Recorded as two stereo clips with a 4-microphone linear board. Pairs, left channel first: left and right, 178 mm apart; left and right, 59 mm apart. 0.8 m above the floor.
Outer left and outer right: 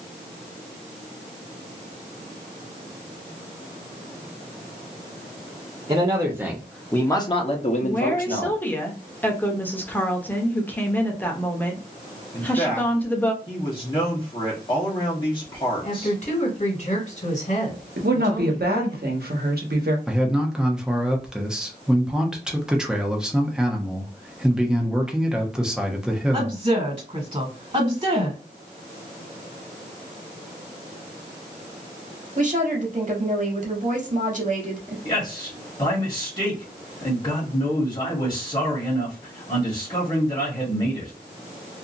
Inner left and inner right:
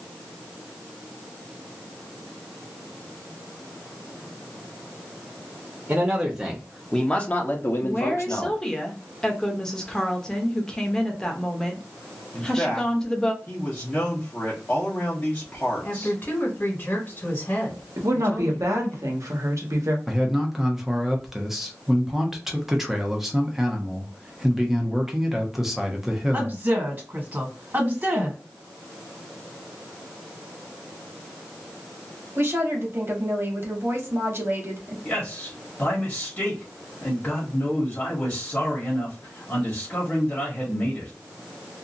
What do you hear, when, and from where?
5.9 s a man speaking: 30° right (ahead or behind), 0.8 m; by 8.6 s 65° left (ahead or behind), 1.1 m
7.8 s a woman speaking: 10° left (ahead or behind), 0.8 m
12.3 s a man speaking: 25° left (ahead or behind), 1.0 m
15.8 s a woman speaking: 45° left (ahead or behind), 1.5 m
18.0 s a woman speaking: 70° right (ahead or behind), 1.0 m
20.1 s a man speaking: 5° right (ahead or behind), 0.8 m
26.3 s a woman speaking: 35° right (ahead or behind), 1.7 m
32.4 s a woman speaking: 50° right (ahead or behind), 1.1 m
35.0 s a man speaking: 25° left (ahead or behind), 1.3 m